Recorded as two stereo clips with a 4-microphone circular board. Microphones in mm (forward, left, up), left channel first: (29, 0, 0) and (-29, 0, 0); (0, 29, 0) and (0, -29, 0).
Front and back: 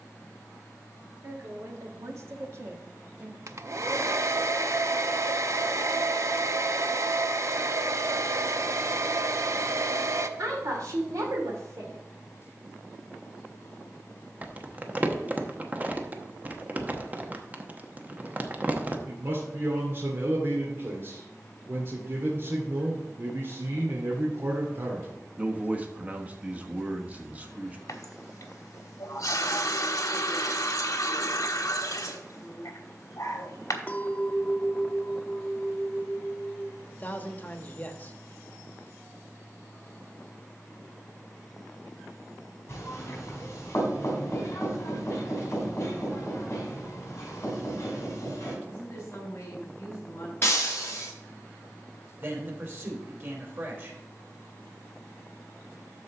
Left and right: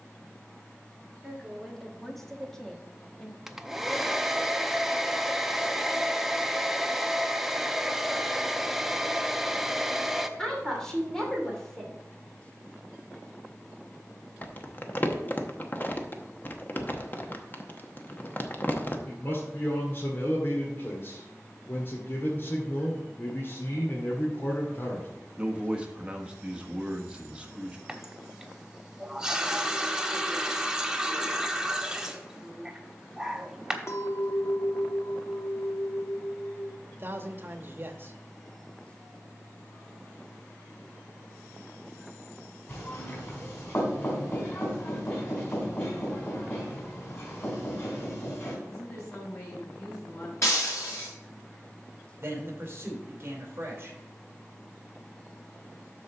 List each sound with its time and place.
1.2 s a woman speaking: straight behind, 1.9 m; by 3.4 s 150° left, 0.9 m
3.5 s a hair dryer: 175° right, 0.6 m
10.4 s a woman speaking: 170° left, 2.0 m
14.4 s crumpling: 130° left, 0.9 m
19.1 s a man speaking: 135° left, 2.0 m
25.4 s a man speaking: 140° right, 1.2 m
27.9 s a running tap: 10° right, 1.0 m
33.9 s a clink: 60° left, 0.7 m
36.9 s a man speaking: 50° right, 0.9 m
42.7 s knocking: 45° left, 4 m
48.7 s a woman speaking: 50° left, 5 m
50.4 s breaking glass: 55° left, 3 m
52.2 s a man speaking: 135° right, 3 m